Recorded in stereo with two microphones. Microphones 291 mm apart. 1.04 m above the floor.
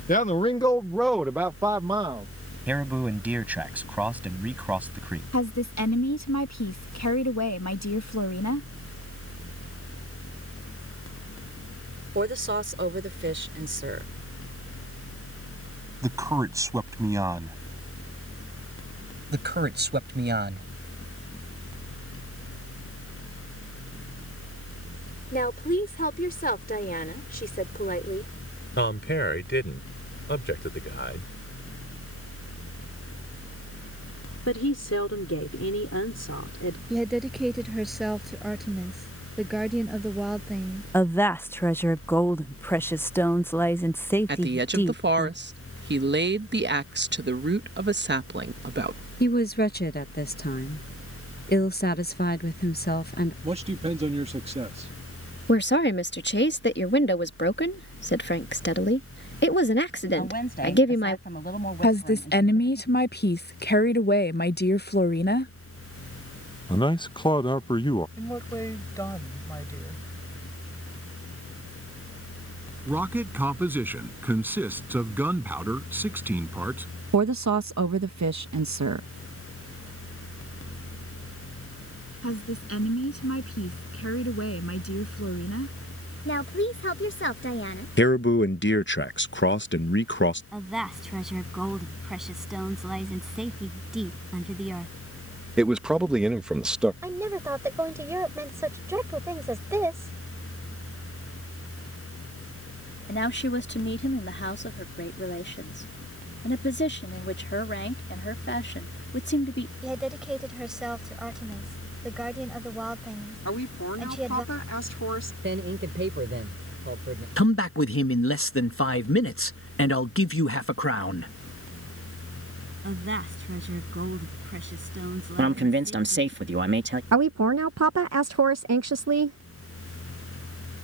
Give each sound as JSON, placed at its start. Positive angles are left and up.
{"t": 0.1, "sound": "a man speaking", "side_deg": 30}
{"t": 2.7, "sound": "a man speaking", "side_deg": -5}
{"t": 5.3, "sound": "a woman speaking", "side_deg": 70}
{"t": 12.2, "sound": "a woman speaking", "side_deg": -45}
{"t": 16.0, "sound": "a man speaking", "side_deg": -10}
{"t": 19.3, "sound": "a man speaking", "side_deg": -40}
{"t": 25.3, "sound": "a woman speaking", "side_deg": 30}
{"t": 28.8, "sound": "a man speaking", "side_deg": 40}
{"t": 34.5, "sound": "a woman speaking", "side_deg": 60}
{"t": 36.9, "sound": "a woman speaking", "side_deg": 0}
{"t": 40.9, "sound": "a woman speaking", "side_deg": 10}
{"t": 44.3, "sound": "a woman speaking", "side_deg": -40}
{"t": 49.2, "sound": "a woman speaking", "side_deg": 35}
{"t": 53.4, "sound": "a man speaking", "side_deg": -20}
{"t": 55.5, "sound": "a woman speaking", "side_deg": 40}
{"t": 60.2, "sound": "a woman speaking", "side_deg": 35}
{"t": 61.8, "sound": "a woman speaking", "side_deg": 35}
{"t": 66.7, "sound": "a man speaking", "side_deg": 15}
{"t": 68.2, "sound": "a woman speaking", "side_deg": 10}
{"t": 72.9, "sound": "a man speaking", "side_deg": -5}
{"t": 77.1, "sound": "a woman speaking", "side_deg": -80}
{"t": 82.2, "sound": "a woman speaking", "side_deg": 55}
{"t": 86.2, "sound": "a woman speaking", "side_deg": 45}
{"t": 88.0, "sound": "a man speaking", "side_deg": 40}
{"t": 90.5, "sound": "a woman speaking", "side_deg": 0}
{"t": 95.6, "sound": "a man speaking", "side_deg": -5}
{"t": 97.0, "sound": "a woman speaking", "side_deg": -10}
{"t": 103.1, "sound": "a woman speaking", "side_deg": 40}
{"t": 109.8, "sound": "a woman speaking", "side_deg": -5}
{"t": 113.5, "sound": "a woman speaking", "side_deg": 70}
{"t": 115.4, "sound": "a man speaking", "side_deg": -45}
{"t": 117.4, "sound": "a man speaking", "side_deg": 50}
{"t": 122.8, "sound": "a woman speaking", "side_deg": -45}
{"t": 125.4, "sound": "a man speaking", "side_deg": -40}
{"t": 127.1, "sound": "a woman speaking", "side_deg": -70}